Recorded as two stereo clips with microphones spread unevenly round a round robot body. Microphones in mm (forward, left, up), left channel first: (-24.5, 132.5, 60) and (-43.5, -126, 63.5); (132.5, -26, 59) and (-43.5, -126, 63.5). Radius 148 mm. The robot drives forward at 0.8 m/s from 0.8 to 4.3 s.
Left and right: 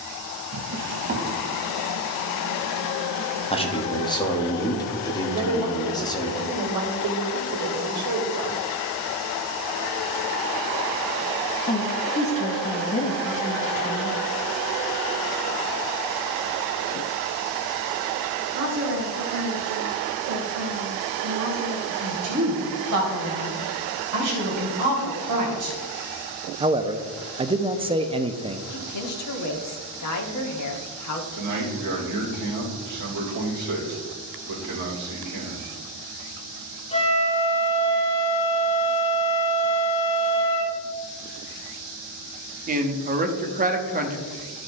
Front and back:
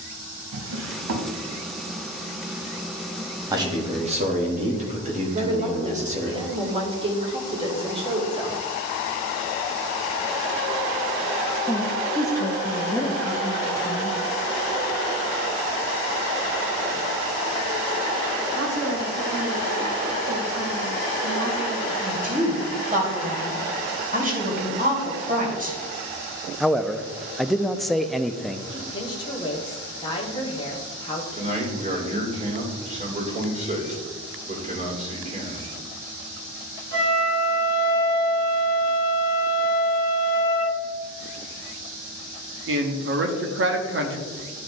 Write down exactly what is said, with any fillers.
I should be very sorry indeed to put the duty on you unnecessarily. Form of one's gained confidence and show itself. Oh, please do it for a really hot milk tea. I should look an awful fright. However, I did not say anything. She finished her wigs, dyed her hair, helped her. Tonight we are near Cana, December twenty-sixth, but cannot see Ken. In aristocratic countries,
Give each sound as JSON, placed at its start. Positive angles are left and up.
{"t": 0.5, "sound": "a drawer", "azimuth_deg": -140, "distance_m": 0.8}
{"t": 3.5, "sound": "a man speaking", "azimuth_deg": 140, "distance_m": 1.4}
{"t": 5.3, "sound": "a woman speaking", "azimuth_deg": -85, "distance_m": 2.5}
{"t": 11.7, "sound": "a woman speaking", "azimuth_deg": 80, "distance_m": 1.2}
{"t": 18.5, "sound": "a woman speaking", "azimuth_deg": -135, "distance_m": 2.0}
{"t": 21.9, "sound": "a woman speaking", "azimuth_deg": -100, "distance_m": 3.0}
{"t": 26.6, "sound": "a man speaking", "azimuth_deg": -55, "distance_m": 0.5}
{"t": 28.7, "sound": "a woman speaking", "azimuth_deg": 100, "distance_m": 1.3}
{"t": 31.3, "sound": "a man speaking", "azimuth_deg": -100, "distance_m": 3.0}
{"t": 36.9, "sound": "a flute", "azimuth_deg": 155, "distance_m": 1.6}
{"t": 42.7, "sound": "a man speaking", "azimuth_deg": -150, "distance_m": 1.2}